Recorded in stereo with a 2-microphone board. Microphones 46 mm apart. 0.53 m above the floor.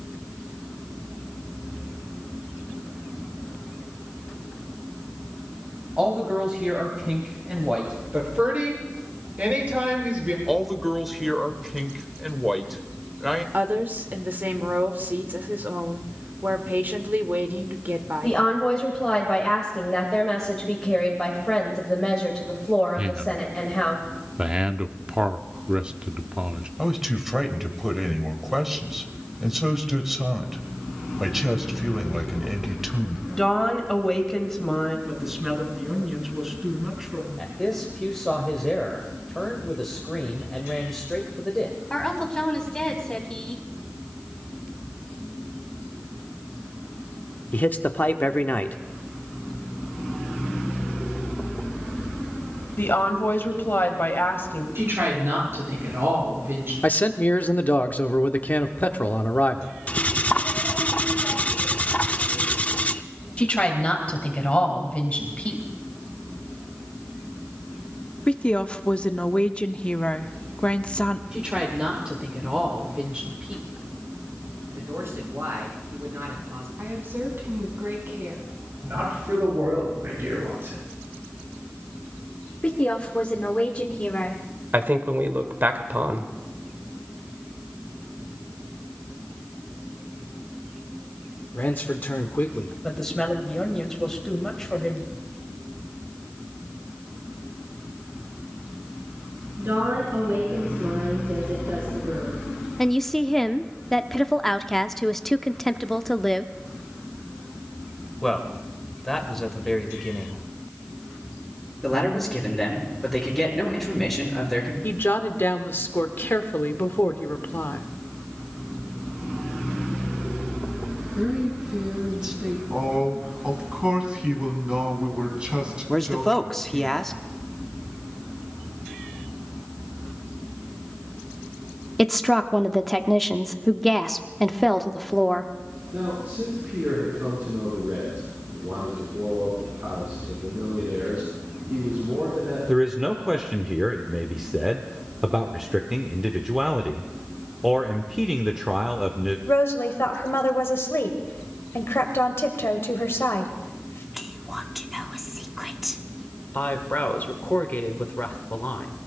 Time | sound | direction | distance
6.0 | a man speaking | 20° right (ahead or behind) | 2.5 m
8.1 | a woman speaking | 40° right (ahead or behind) | 9.5 m
10.5 | a man speaking | 5° right (ahead or behind) | 1.7 m
13.5 | a woman speaking | 45° right (ahead or behind) | 1.5 m
18.2 | a woman speaking | 10° left (ahead or behind) | 2.5 m
23.0 | a man speaking | 20° right (ahead or behind) | 0.8 m
26.8 | a man speaking | 5° right (ahead or behind) | 2.0 m
33.3 | a woman speaking | 5° left (ahead or behind) | 2.5 m
35.1 | a woman speaking | 5° right (ahead or behind) | 6 m
37.4 | a man speaking | 5° left (ahead or behind) | 2 m
41.9 | a woman speaking | 15° left (ahead or behind) | 4 m
47.5 | a man speaking | 40° left (ahead or behind) | 1.0 m
52.8 | a woman speaking | 55° left (ahead or behind) | 2.5 m
54.8 | a woman speaking | 60° right (ahead or behind) | 8.5 m
56.8 | a man speaking | 40° left (ahead or behind) | 1.1 m
59.9 | cutlery clinking | 35° left (ahead or behind) | 0.6 m
63.4 | a woman speaking | 30° left (ahead or behind) | 2.5 m
68.3 | a woman speaking | 25° left (ahead or behind) | 0.8 m
71.3 | a woman speaking | 25° right (ahead or behind) | 2.0 m
74.7 | a man speaking | 75° right (ahead or behind) | 8 m
76.8 | a woman speaking | 55° right (ahead or behind) | 3.5 m
78.8 | a man speaking | 60° right (ahead or behind) | 9.5 m
82.6 | a woman speaking | 30° left (ahead or behind) | 1.8 m
84.7 | a man speaking | 45° right (ahead or behind) | 1.5 m
91.5 | a man speaking | 45° left (ahead or behind) | 1.1 m
92.8 | a woman speaking | 10° left (ahead or behind) | 3 m
99.6 | a woman speaking | 60° right (ahead or behind) | 6 m
102.8 | a woman speaking | 5° left (ahead or behind) | 0.6 m
108.2 | a man speaking | 10° left (ahead or behind) | 2.5 m
111.8 | a man speaking | centre (ahead or behind) | 7 m
114.8 | a woman speaking | 55° left (ahead or behind) | 1.2 m
121.2 | a woman speaking | 20° right (ahead or behind) | 6.5 m
122.7 | a man speaking | 25° right (ahead or behind) | 4 m
125.9 | a man speaking | 5° left (ahead or behind) | 0.9 m
132.0 | a woman speaking | 5° left (ahead or behind) | 1.0 m
135.9 | a man speaking | 40° right (ahead or behind) | 6.5 m
142.7 | a man speaking | 10° right (ahead or behind) | 1.0 m
149.5 | a woman speaking | 65° left (ahead or behind) | 2.5 m
154.1 | whispering | 5° right (ahead or behind) | 1.2 m
156.5 | a woman speaking | 45° left (ahead or behind) | 1.9 m